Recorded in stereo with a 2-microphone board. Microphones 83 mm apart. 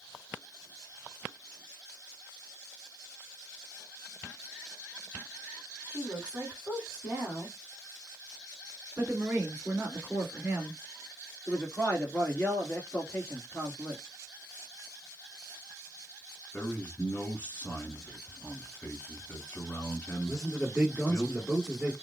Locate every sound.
5.9 s a woman speaking: 20° right (ahead or behind), 1.7 m
9.0 s a woman speaking: 30° right (ahead or behind), 2.0 m
11.5 s a man speaking: 15° left (ahead or behind), 1.7 m
16.5 s a man speaking: 25° left (ahead or behind), 1.4 m
20.3 s a man speaking: 15° right (ahead or behind), 1.5 m